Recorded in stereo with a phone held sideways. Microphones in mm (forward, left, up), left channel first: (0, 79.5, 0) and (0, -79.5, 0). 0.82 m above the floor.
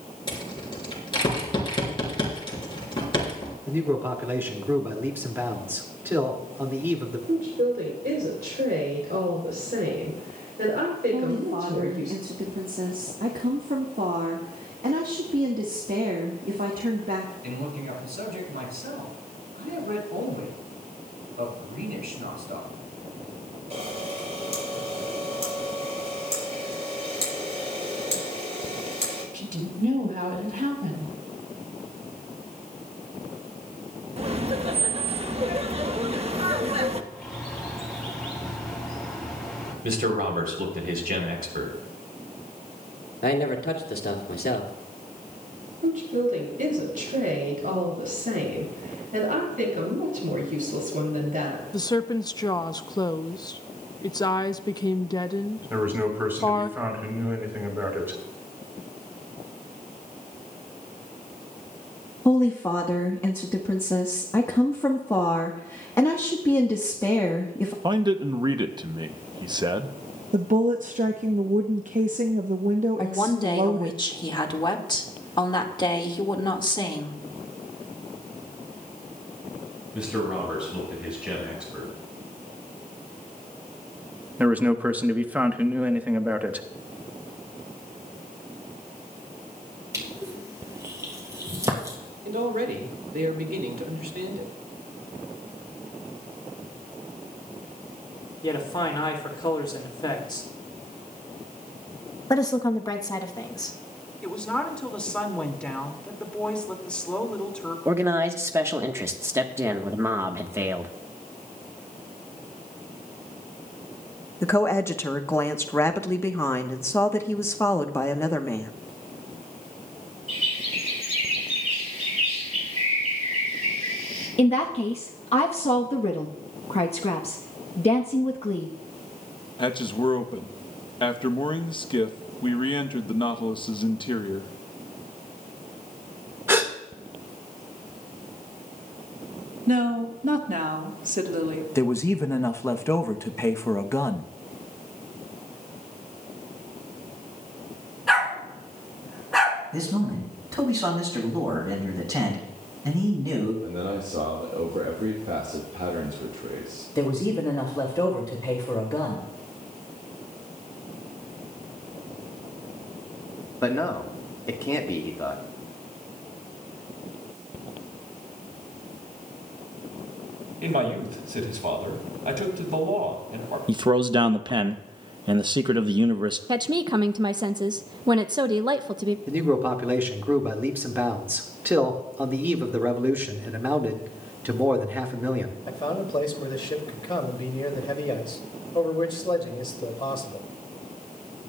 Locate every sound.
0.3 s a rattle: 30° left (ahead or behind), 3.5 m
3.7 s a man speaking: 15° right (ahead or behind), 2 m
7.3 s a woman speaking: 80° right, 3 m
11.1 s a woman speaking: 65° right (ahead or behind), 1.5 m
17.4 s a man speaking: 80° right, 5.5 m
23.7 s a camera shutter: 45° right (ahead or behind), 4.5 m
29.3 s a woman speaking: 60° right (ahead or behind), 4 m
34.2 s laughter: 40° right (ahead or behind), 1.1 m
37.1 s a bird: 5° left (ahead or behind), 3.5 m
39.8 s a man speaking: 75° right (ahead or behind), 3.5 m
43.2 s a man speaking: 75° left (ahead or behind), 2 m
45.8 s a woman speaking: 60° right (ahead or behind), 5.5 m
51.7 s a woman speaking: 25° left (ahead or behind), 0.5 m
55.7 s a man speaking: 15° right (ahead or behind), 3 m
62.2 s a woman speaking: 15° left (ahead or behind), 1.1 m
67.8 s a man speaking: 30° right (ahead or behind), 0.6 m
70.3 s a woman speaking: 55° right (ahead or behind), 0.7 m
73.0 s a woman speaking: 30° left (ahead or behind), 1.5 m
79.9 s a man speaking: 5° right (ahead or behind), 5 m
84.4 s a man speaking: 10° right (ahead or behind), 0.9 m
89.9 s crushing: 20° right (ahead or behind), 3 m
92.2 s a man speaking: 70° right (ahead or behind), 2 m
98.4 s a man speaking: 30° left (ahead or behind), 2 m
102.3 s a woman speaking: 25° left (ahead or behind), 0.9 m
104.2 s a woman speaking: 5° left (ahead or behind), 1.9 m
107.8 s a man speaking: 15° right (ahead or behind), 1.2 m
114.4 s a woman speaking: 15° left (ahead or behind), 0.9 m
120.3 s a bird: 50° right (ahead or behind), 6 m
124.4 s a woman speaking: 40° left (ahead or behind), 0.9 m
129.6 s a man speaking: 30° left (ahead or behind), 0.8 m
136.5 s a gasp: 15° right (ahead or behind), 1.3 m
139.7 s a woman speaking: 55° right (ahead or behind), 1.4 m
141.8 s a man speaking: 15° left (ahead or behind), 0.7 m
148.1 s a dog barking: centre (ahead or behind), 3 m
149.7 s a man speaking: 25° right (ahead or behind), 5.5 m
153.6 s a man speaking: 50° right (ahead or behind), 1.7 m
156.9 s a man speaking: 25° left (ahead or behind), 1.9 m
163.6 s a man speaking: 20° left (ahead or behind), 1.1 m
170.6 s a man speaking: 60° right (ahead or behind), 3 m
173.7 s a man speaking: 30° right (ahead or behind), 0.6 m
176.5 s a woman speaking: 25° right (ahead or behind), 0.5 m
179.3 s a man speaking: 15° right (ahead or behind), 1.4 m
185.7 s a man speaking: 30° left (ahead or behind), 1.9 m